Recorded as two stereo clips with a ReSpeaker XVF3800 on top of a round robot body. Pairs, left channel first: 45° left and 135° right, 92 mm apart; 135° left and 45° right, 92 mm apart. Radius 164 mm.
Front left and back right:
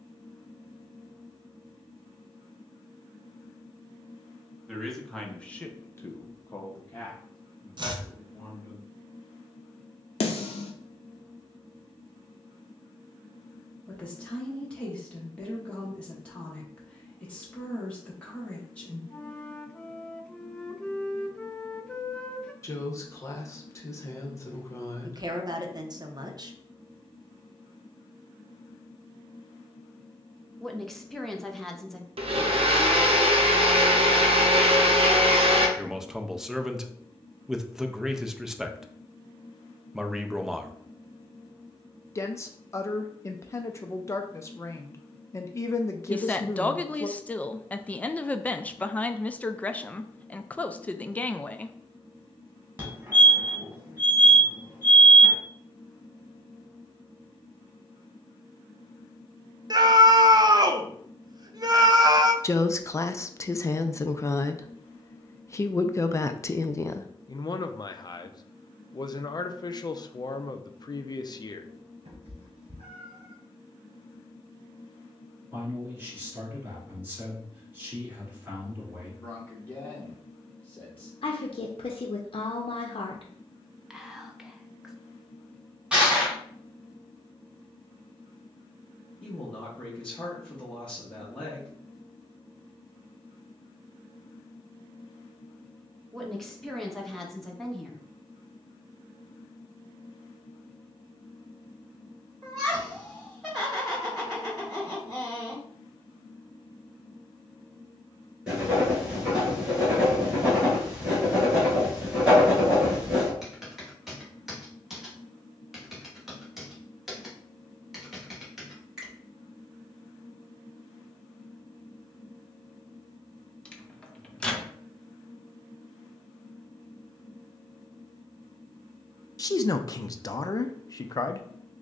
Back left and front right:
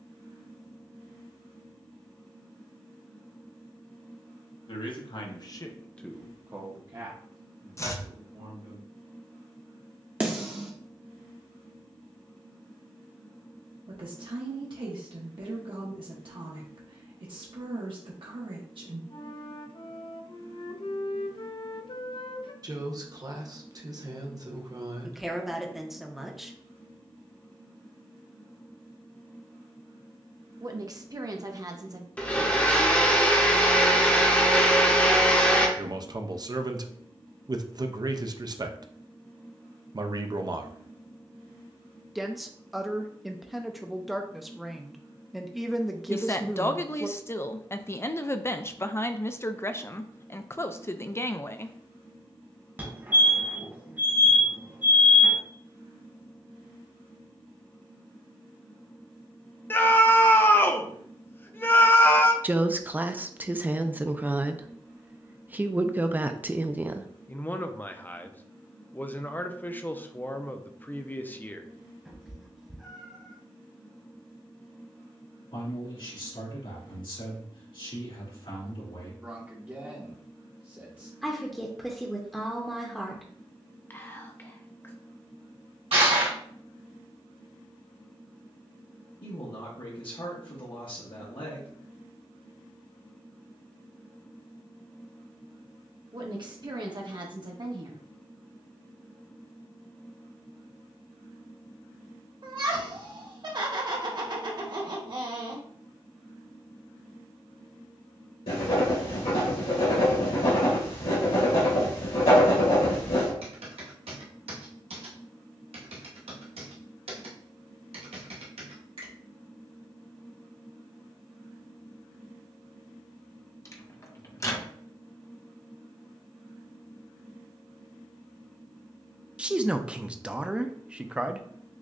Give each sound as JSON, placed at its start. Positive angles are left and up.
{"t": 4.7, "sound": "a man speaking", "azimuth_deg": 135, "distance_m": 1.2}
{"t": 7.8, "sound": "chopping", "azimuth_deg": -170, "distance_m": 0.5}
{"t": 10.2, "sound": "a snare drum", "azimuth_deg": 30, "distance_m": 0.5}
{"t": 13.9, "sound": "a woman speaking", "azimuth_deg": -30, "distance_m": 1.0}
{"t": 19.1, "sound": "a flute", "azimuth_deg": 125, "distance_m": 0.6}
{"t": 22.6, "sound": "a woman speaking", "azimuth_deg": -10, "distance_m": 1.1}
{"t": 25.0, "sound": "a woman speaking", "azimuth_deg": -135, "distance_m": 0.8}
{"t": 30.6, "sound": "a woman speaking", "azimuth_deg": -40, "distance_m": 0.9}
{"t": 32.2, "sound": "a blender", "azimuth_deg": -150, "distance_m": 0.7}
{"t": 35.8, "sound": "a man speaking", "azimuth_deg": -50, "distance_m": 0.6}
{"t": 42.1, "sound": "a woman speaking", "azimuth_deg": 40, "distance_m": 0.6}
{"t": 46.1, "sound": "a woman speaking", "azimuth_deg": 105, "distance_m": 0.5}
{"t": 52.8, "sound": "a fire alarm", "azimuth_deg": -95, "distance_m": 1.8}
{"t": 59.7, "sound": "a scream", "azimuth_deg": -165, "distance_m": 0.7}
{"t": 62.4, "sound": "a woman speaking", "azimuth_deg": 10, "distance_m": 0.5}
{"t": 67.3, "sound": "a man speaking", "azimuth_deg": 70, "distance_m": 0.6}
{"t": 72.0, "sound": "a cat meowing", "azimuth_deg": -130, "distance_m": 0.9}
{"t": 75.5, "sound": "a man speaking", "azimuth_deg": 155, "distance_m": 2.5}
{"t": 79.2, "sound": "a man speaking", "azimuth_deg": 0, "distance_m": 1.1}
{"t": 81.2, "sound": "a woman speaking", "azimuth_deg": 45, "distance_m": 0.7}
{"t": 83.9, "sound": "whispering", "azimuth_deg": 150, "distance_m": 0.9}
{"t": 85.9, "sound": "crushing", "azimuth_deg": -55, "distance_m": 1.6}
{"t": 89.2, "sound": "a man speaking", "azimuth_deg": 125, "distance_m": 1.1}
{"t": 96.1, "sound": "a woman speaking", "azimuth_deg": -40, "distance_m": 1.2}
{"t": 102.4, "sound": "laughter", "azimuth_deg": -45, "distance_m": 2.0}
{"t": 108.5, "sound": "writing", "azimuth_deg": 140, "distance_m": 2.5}
{"t": 113.4, "sound": "typing on a keyboard", "azimuth_deg": -50, "distance_m": 0.8}
{"t": 119.0, "sound": "a finger snap", "azimuth_deg": -50, "distance_m": 2.0}
{"t": 123.7, "sound": "a microwave", "azimuth_deg": 115, "distance_m": 0.9}
{"t": 129.4, "sound": "a man speaking", "azimuth_deg": 25, "distance_m": 0.6}